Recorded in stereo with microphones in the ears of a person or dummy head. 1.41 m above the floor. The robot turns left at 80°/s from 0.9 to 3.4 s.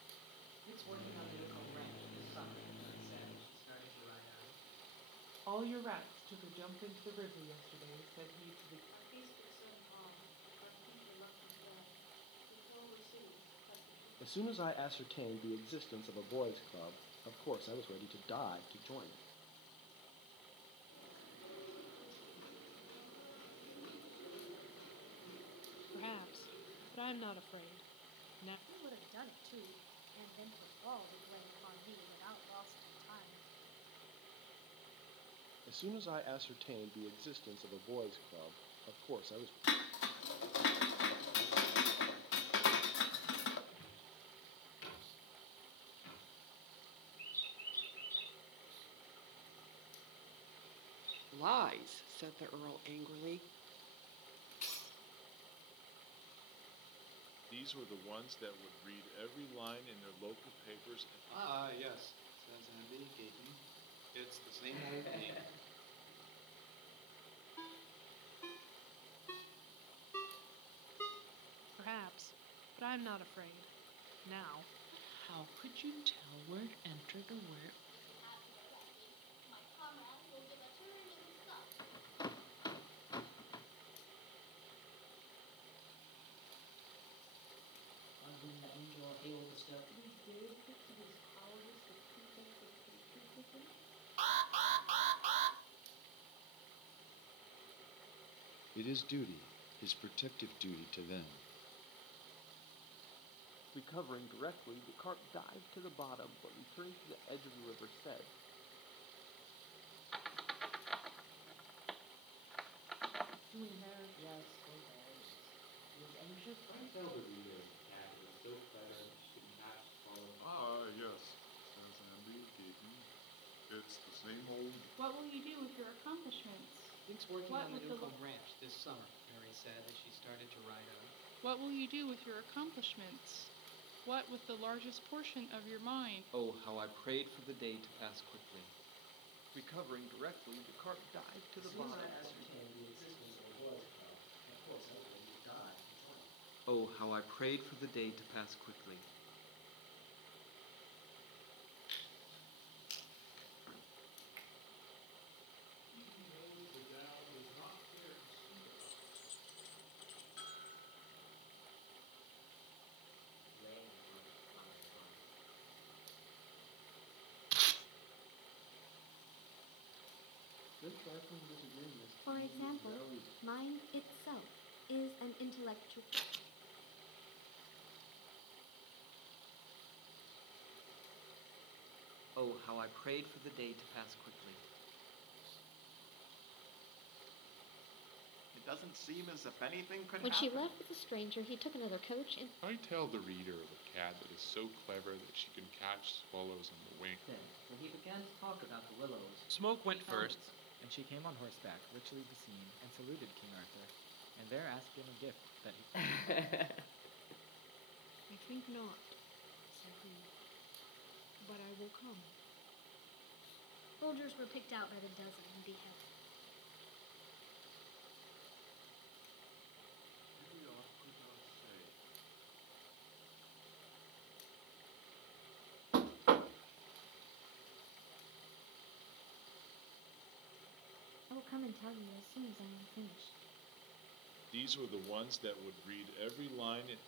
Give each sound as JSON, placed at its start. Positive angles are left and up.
{"t": 0.7, "sound": "a man speaking", "azimuth_deg": -60, "distance_m": 9.5}
{"t": 5.5, "sound": "a woman speaking", "side_deg": -20, "distance_m": 1.8}
{"t": 8.9, "sound": "a woman speaking", "side_deg": 60, "distance_m": 5.0}
{"t": 14.2, "sound": "a man speaking", "side_deg": 30, "distance_m": 0.9}
{"t": 20.9, "sound": "chewing", "side_deg": 80, "distance_m": 8.0}
{"t": 25.9, "sound": "a woman speaking", "side_deg": 35, "distance_m": 0.8}
{"t": 28.7, "sound": "a woman speaking", "side_deg": -85, "distance_m": 1.9}
{"t": 35.7, "sound": "a man speaking", "side_deg": -30, "distance_m": 0.7}
{"t": 39.6, "sound": "dishes clattering", "side_deg": 70, "distance_m": 1.7}
{"t": 43.7, "sound": "a cupboard door", "side_deg": 80, "distance_m": 9.0}
{"t": 47.2, "sound": "a bird", "side_deg": 15, "distance_m": 4.5}
{"t": 51.3, "sound": "a woman speaking", "side_deg": -45, "distance_m": 1.1}
{"t": 54.6, "sound": "breaking glass", "side_deg": 45, "distance_m": 9.5}
{"t": 57.5, "sound": "a man speaking", "side_deg": 5, "distance_m": 1.1}
{"t": 61.3, "sound": "a man speaking", "side_deg": -45, "distance_m": 3.0}
{"t": 64.7, "sound": "laughter", "side_deg": 60, "distance_m": 6.0}
{"t": 67.6, "sound": "a ringtone", "side_deg": 15, "distance_m": 2.5}
{"t": 71.8, "sound": "a woman speaking", "side_deg": -80, "distance_m": 0.7}
{"t": 74.9, "sound": "a woman speaking", "side_deg": -55, "distance_m": 1.7}
{"t": 77.9, "sound": "a woman speaking", "side_deg": 30, "distance_m": 5.5}
{"t": 81.8, "sound": "a rattle", "side_deg": 25, "distance_m": 0.8}
{"t": 88.2, "sound": "a man speaking", "side_deg": 40, "distance_m": 8.0}
{"t": 89.9, "sound": "a woman speaking", "side_deg": 20, "distance_m": 3.0}
{"t": 94.2, "sound": "an alarm", "side_deg": -40, "distance_m": 2.0}
{"t": 98.8, "sound": "a man speaking", "side_deg": 50, "distance_m": 1.0}
{"t": 103.7, "sound": "a man speaking", "side_deg": 25, "distance_m": 0.9}
{"t": 110.1, "sound": "a squeak", "side_deg": 0, "distance_m": 0.5}
{"t": 113.5, "sound": "a woman speaking", "side_deg": -10, "distance_m": 1.9}
{"t": 116.7, "sound": "a man speaking", "side_deg": 50, "distance_m": 4.5}
{"t": 120.4, "sound": "a man speaking", "side_deg": 85, "distance_m": 1.7}
{"t": 125.0, "sound": "a woman speaking", "side_deg": -40, "distance_m": 2.0}
{"t": 127.1, "sound": "a man speaking", "side_deg": -50, "distance_m": 3.5}
{"t": 131.4, "sound": "a woman speaking", "side_deg": -45, "distance_m": 0.7}
{"t": 136.3, "sound": "a man speaking", "side_deg": -25, "distance_m": 2.0}
{"t": 139.5, "sound": "a man speaking", "side_deg": -55, "distance_m": 1.9}
{"t": 141.6, "sound": "a man speaking", "side_deg": 90, "distance_m": 9.0}
{"t": 146.7, "sound": "a man speaking", "side_deg": 70, "distance_m": 1.2}
{"t": 151.9, "sound": "tearing paper", "side_deg": 70, "distance_m": 8.0}
{"t": 154.4, "sound": "a finger snap", "side_deg": -20, "distance_m": 2.5}
{"t": 155.9, "sound": "a man speaking", "side_deg": 70, "distance_m": 5.5}
{"t": 158.8, "sound": "keys jangling", "side_deg": 75, "distance_m": 1.5}
{"t": 160.4, "sound": "a chime", "side_deg": 85, "distance_m": 6.0}
{"t": 163.5, "sound": "a man speaking", "side_deg": 65, "distance_m": 7.5}
{"t": 167.5, "sound": "tape being pulled", "side_deg": -65, "distance_m": 1.9}
{"t": 170.8, "sound": "a man speaking", "side_deg": 20, "distance_m": 2.5}
{"t": 172.3, "sound": "a woman speaking", "side_deg": 80, "distance_m": 1.4}
{"t": 176.1, "sound": "scissors", "side_deg": 5, "distance_m": 2.5}
{"t": 182.4, "sound": "a man speaking", "side_deg": -85, "distance_m": 1.4}
{"t": 188.5, "sound": "a man speaking", "side_deg": -55, "distance_m": 2.0}
{"t": 190.2, "sound": "a woman speaking", "side_deg": 35, "distance_m": 1.0}
{"t": 192.6, "sound": "a man speaking", "side_deg": -45, "distance_m": 1.4}
{"t": 197.3, "sound": "a man speaking", "side_deg": -60, "distance_m": 2.0}
{"t": 199.5, "sound": "a man speaking", "side_deg": -65, "distance_m": 0.8}
{"t": 200.8, "sound": "a man speaking", "side_deg": -65, "distance_m": 0.6}
{"t": 205.9, "sound": "laughter", "side_deg": 50, "distance_m": 1.3}
{"t": 208.3, "sound": "a woman speaking", "side_deg": 40, "distance_m": 0.9}
{"t": 214.0, "sound": "a woman speaking", "side_deg": 75, "distance_m": 1.2}
{"t": 220.4, "sound": "a man speaking", "side_deg": -70, "distance_m": 3.5}
{"t": 225.9, "sound": "knocking", "side_deg": -50, "distance_m": 1.4}
{"t": 231.3, "sound": "a woman speaking", "side_deg": -65, "distance_m": 1.0}
{"t": 234.5, "sound": "a man speaking", "side_deg": -35, "distance_m": 1.5}